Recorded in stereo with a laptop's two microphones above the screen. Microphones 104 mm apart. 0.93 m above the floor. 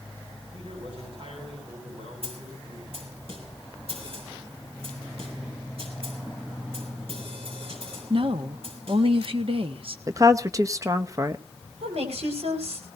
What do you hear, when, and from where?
0.5 s a man speaking: 60° right (ahead or behind), 8 m
2.2 s a snare drum: 70° right (ahead or behind), 7 m
8.1 s a woman speaking: 60° right (ahead or behind), 1.3 m
10.1 s a woman speaking: 30° right (ahead or behind), 0.7 m
11.8 s a woman speaking: 80° right, 5 m